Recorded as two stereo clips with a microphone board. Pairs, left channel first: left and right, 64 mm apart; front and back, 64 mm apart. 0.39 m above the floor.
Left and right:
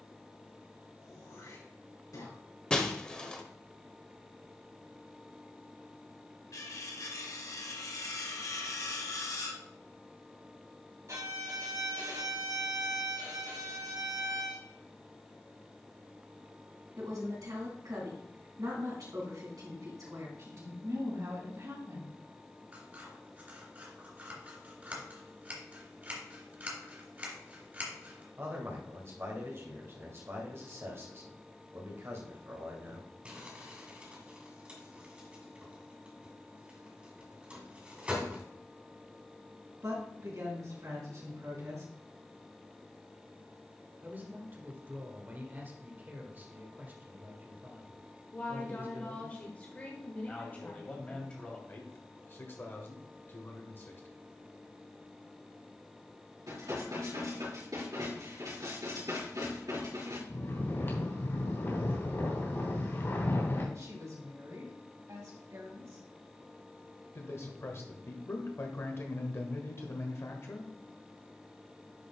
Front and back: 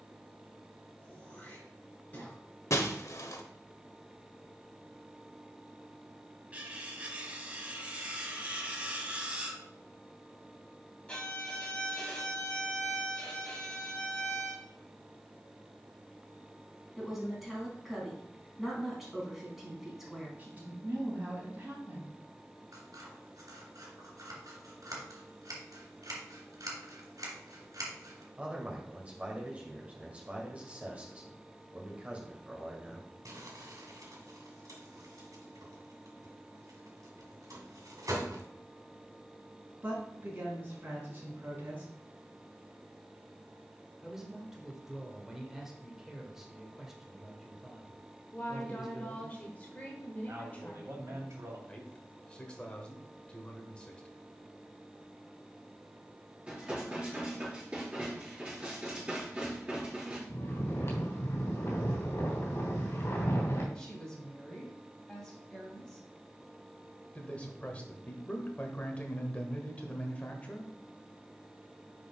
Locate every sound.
1.0 s throat clearing: 65° left, 4.5 m
2.7 s breaking glass: 15° left, 1.0 m
6.5 s cutlery clinking: 115° left, 1.4 m
11.1 s a violin: 75° right, 3 m
17.0 s a woman speaking: 95° right, 3.5 m
20.4 s a woman speaking: 120° right, 3.5 m
22.7 s scissors: 155° right, 2.5 m
28.4 s a man speaking: 120° right, 2 m
33.2 s crumpling: 160° right, 2.5 m
39.8 s a man speaking: 120° right, 3.5 m
44.0 s a man speaking: 105° right, 1.6 m
48.3 s a woman speaking: 45° left, 1.3 m
50.3 s a man speaking: 160° left, 2.5 m
51.7 s a man speaking: 65° left, 1.6 m
56.5 s dishes clattering: 105° right, 4 m
60.3 s snoring: 45° left, 3 m
63.8 s a woman speaking: 80° right, 3 m
67.2 s a man speaking: 65° left, 1.1 m